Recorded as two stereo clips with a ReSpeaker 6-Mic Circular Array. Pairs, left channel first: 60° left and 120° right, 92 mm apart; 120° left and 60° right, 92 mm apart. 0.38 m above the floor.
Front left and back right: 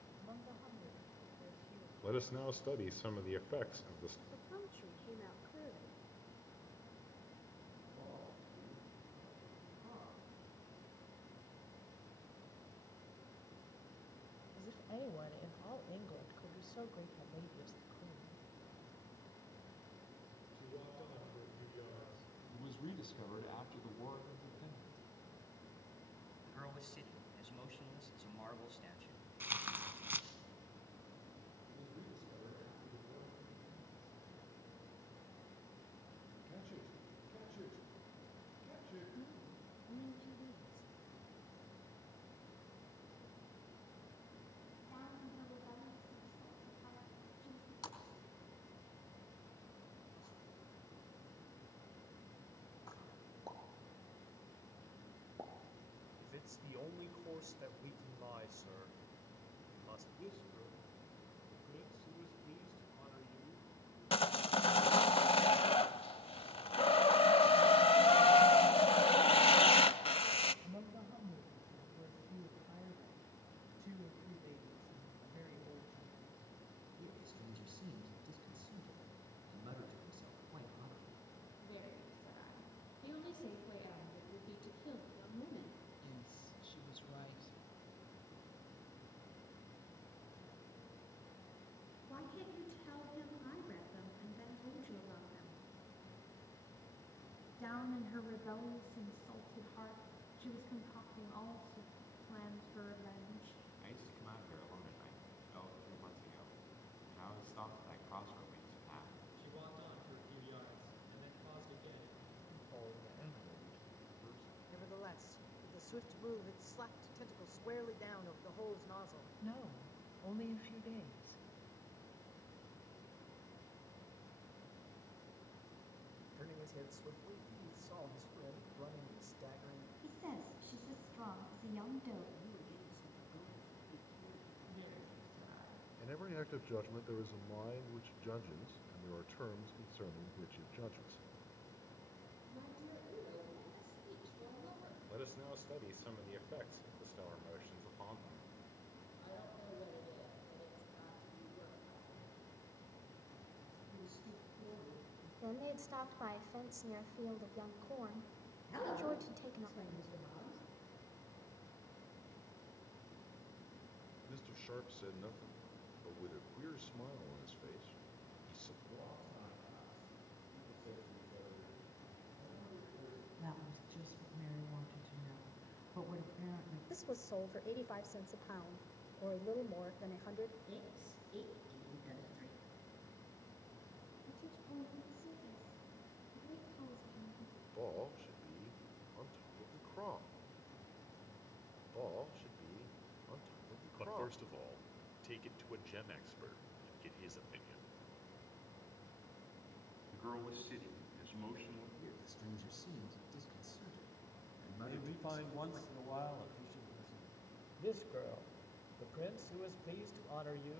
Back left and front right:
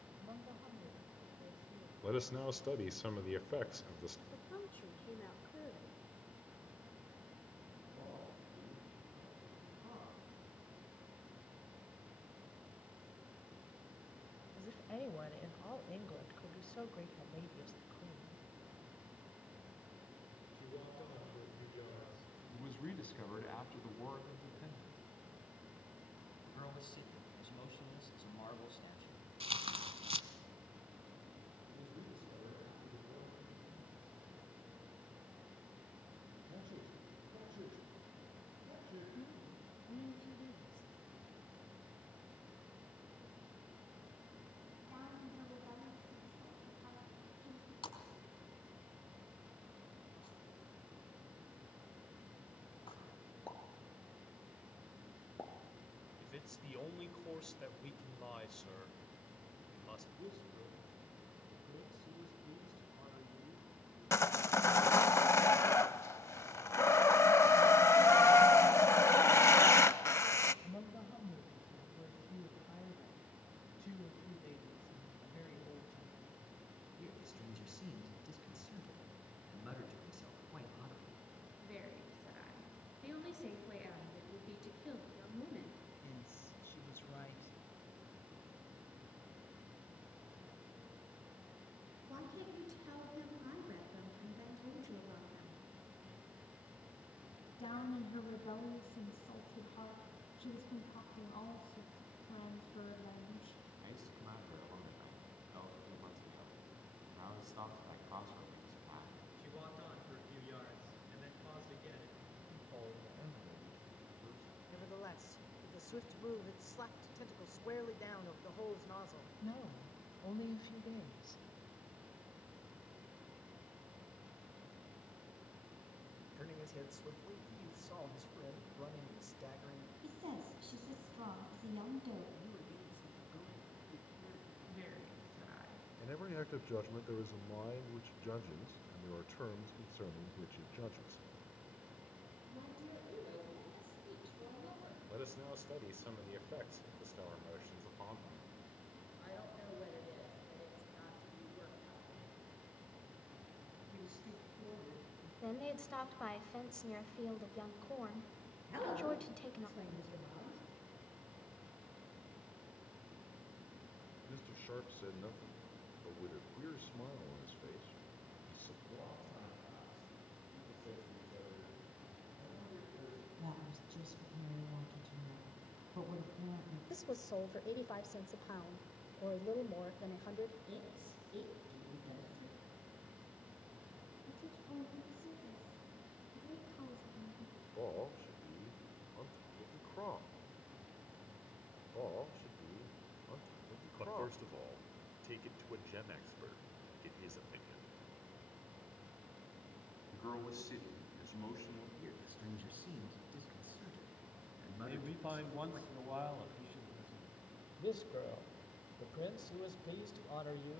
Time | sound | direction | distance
0.2 | a woman speaking | 85° right | 2 m
2.0 | a man speaking | 25° left | 1.0 m
4.3 | a woman speaking | 85° left | 0.9 m
7.8 | a man speaking | 95° right | 4.5 m
14.6 | a woman speaking | 45° left | 1.3 m
20.5 | a man speaking | 90° left | 7 m
22.5 | a man speaking | 45° left | 2.5 m
26.5 | a man speaking | 145° left | 2.5 m
29.4 | tearing paper | 50° right | 1.0 m
31.6 | a man speaking | 80° right | 5.5 m
36.5 | a man speaking | 25° right | 7.5 m
39.1 | a woman speaking | 85° left | 5.5 m
44.9 | a woman speaking | straight ahead | 3.5 m
47.8 | a splash | 100° left | 4 m
53.5 | a pop | 165° right | 1.8 m
56.2 | a man speaking | 160° right | 1.5 m
60.1 | a man speaking | 20° right | 3 m
64.1 | sawing | 60° left | 0.5 m
70.6 | a woman speaking | 165° right | 2 m
77.0 | a man speaking | 145° right | 4 m
81.6 | a woman speaking | 25° left | 5 m
86.0 | a woman speaking | 60° left | 1.6 m
92.1 | a woman speaking | 5° right | 6 m
97.6 | a woman speaking | 120° left | 3.5 m
103.8 | a man speaking | 15° right | 4 m
109.4 | a man speaking | 135° right | 6 m
112.4 | a man speaking | 15° right | 1.8 m
114.7 | a man speaking | 90° left | 1.0 m
119.4 | a woman speaking | 120° left | 1.3 m
126.4 | a man speaking | 145° right | 1.7 m
130.0 | a woman speaking | 50° right | 2.5 m
132.3 | a man speaking | 50° left | 5 m
134.7 | a woman speaking | 140° right | 5.5 m
136.0 | a man speaking | 100° left | 1.0 m
142.5 | a woman speaking | 85° right | 6 m
145.1 | a man speaking | 85° right | 1.6 m
149.2 | a woman speaking | 35° left | 4.5 m
153.9 | a woman speaking | 135° right | 8.5 m
155.4 | a woman speaking | 160° right | 1.6 m
158.7 | a woman speaking | 5° left | 7.5 m
164.3 | a man speaking | 115° left | 1.5 m
168.8 | a man speaking | 110° right | 8 m
173.4 | a woman speaking | 50° right | 3 m
176.9 | a woman speaking | 100° left | 1.2 m
180.7 | a woman speaking | 40° right | 7 m
184.3 | a woman speaking | 45° left | 5 m
187.6 | a man speaking | 145° left | 1.1 m
191.8 | a man speaking | 155° left | 1.0 m
194.0 | a man speaking | 35° right | 1.0 m
200.1 | a man speaking | 170° left | 3.5 m
202.0 | a man speaking | 10° left | 4 m
204.8 | a man speaking | 10° left | 2.5 m
207.8 | a man speaking | 110° left | 1.7 m